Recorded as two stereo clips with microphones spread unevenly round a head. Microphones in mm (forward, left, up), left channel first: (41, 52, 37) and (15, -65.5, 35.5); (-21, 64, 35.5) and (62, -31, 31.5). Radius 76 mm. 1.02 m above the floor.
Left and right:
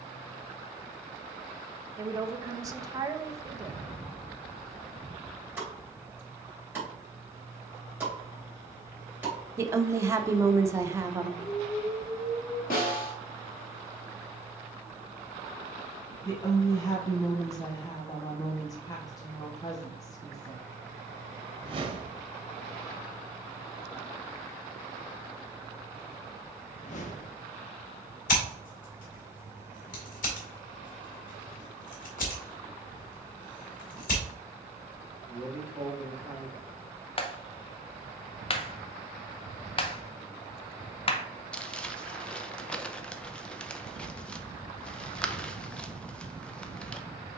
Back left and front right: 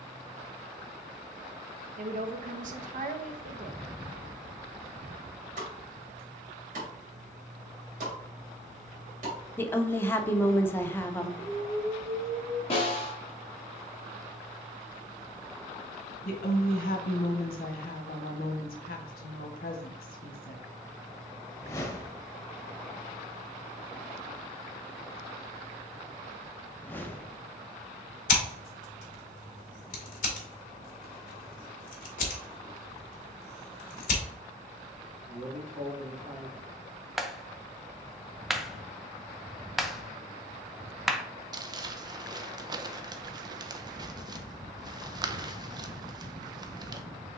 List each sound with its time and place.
2.0 s a woman speaking: 40° right, 0.9 m
5.6 s a pop: 30° right, 2.5 m
9.6 s a woman speaking: 160° right, 0.6 m
11.4 s an explosion: 65° right, 1.4 m
12.7 s a snare drum: 90° left, 1.9 m
16.2 s a woman speaking: 145° left, 1.2 m
21.6 s a whoosh: 155° right, 0.7 m
26.8 s a whoosh: 55° left, 0.8 m
28.3 s scissors: 110° left, 1.9 m
35.3 s a man speaking: 30° right, 1.9 m
37.2 s a clap: 40° left, 0.7 m
41.5 s crumpling: 5° right, 0.7 m